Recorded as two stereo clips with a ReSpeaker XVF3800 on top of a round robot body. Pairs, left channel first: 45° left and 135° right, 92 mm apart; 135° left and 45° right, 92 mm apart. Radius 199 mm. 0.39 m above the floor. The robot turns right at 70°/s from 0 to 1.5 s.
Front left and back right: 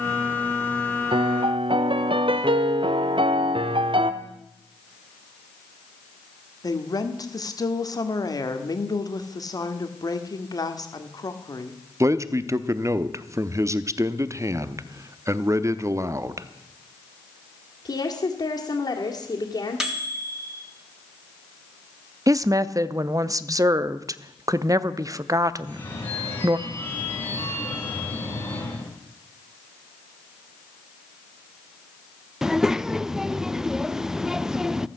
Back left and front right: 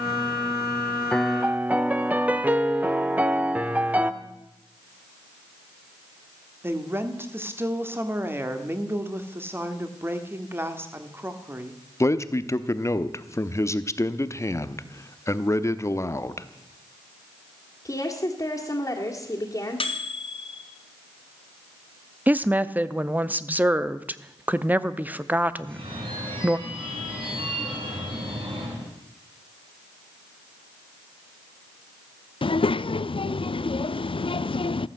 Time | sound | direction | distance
1.1 | a piano | 145° right | 1.0 m
6.6 | a woman speaking | 15° left | 1.9 m
12.0 | a man speaking | straight behind | 1.0 m
17.9 | a woman speaking | 85° left | 2.5 m
19.8 | a microwave | 140° left | 2.5 m
22.3 | a woman speaking | 110° right | 0.9 m
25.6 | a phone ringing | 20° right | 5 m
32.4 | a child speaking | 140° left | 0.6 m